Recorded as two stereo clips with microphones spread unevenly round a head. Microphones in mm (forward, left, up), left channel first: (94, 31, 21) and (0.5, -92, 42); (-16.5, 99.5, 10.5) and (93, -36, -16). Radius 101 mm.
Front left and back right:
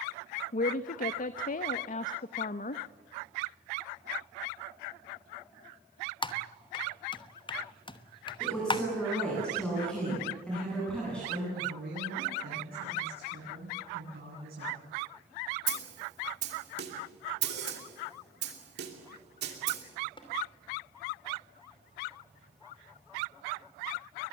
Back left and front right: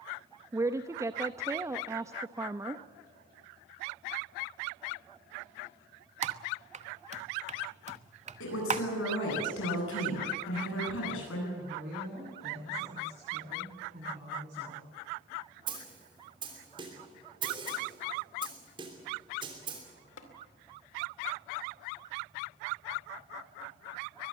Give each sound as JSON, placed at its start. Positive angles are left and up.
{"t": 0.5, "sound": "a woman speaking", "azimuth_deg": 20, "distance_m": 0.8}
{"t": 6.2, "sound": "typing on a keyboard", "azimuth_deg": -5, "distance_m": 1.1}
{"t": 8.4, "sound": "a woman speaking", "azimuth_deg": 140, "distance_m": 10.0}
{"t": 11.5, "sound": "a woman speaking", "azimuth_deg": -110, "distance_m": 9.5}
{"t": 15.7, "sound": "a snare drum", "azimuth_deg": -120, "distance_m": 3.0}
{"t": 20.2, "sound": "tapping", "azimuth_deg": 120, "distance_m": 2.5}